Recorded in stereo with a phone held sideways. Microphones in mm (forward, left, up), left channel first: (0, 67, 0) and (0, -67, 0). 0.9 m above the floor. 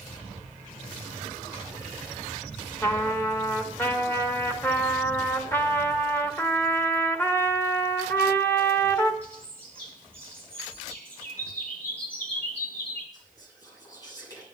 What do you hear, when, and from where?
2.8 s a trumpet: 15° left (ahead or behind), 1.4 m
9.2 s a bird: 10° left (ahead or behind), 9 m
13.1 s whispering: 25° left (ahead or behind), 9.5 m